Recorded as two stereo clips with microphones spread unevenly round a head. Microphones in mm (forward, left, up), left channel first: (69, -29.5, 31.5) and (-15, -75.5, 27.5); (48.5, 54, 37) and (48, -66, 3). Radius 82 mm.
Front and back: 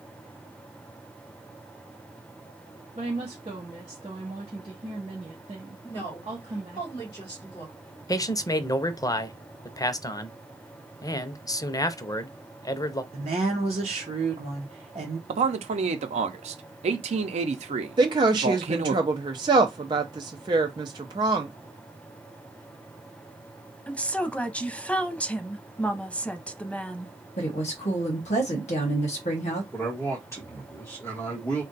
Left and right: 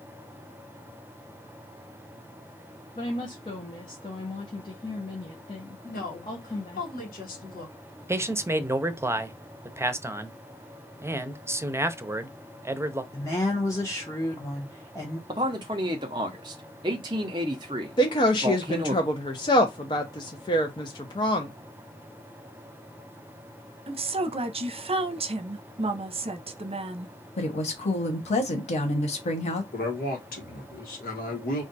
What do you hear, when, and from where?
3.0 s a woman speaking: 155° left, 0.6 m
5.8 s a woman speaking: 90° left, 1.5 m
8.1 s a man speaking: 25° right, 0.6 m
13.1 s a woman speaking: 160° left, 0.9 m
15.3 s a man speaking: 155° right, 0.6 m
18.0 s a woman speaking: 155° left, 0.5 m
23.9 s a woman speaking: 50° right, 0.7 m
27.4 s a woman speaking: 60° left, 1.0 m
29.7 s a man speaking: 105° left, 1.1 m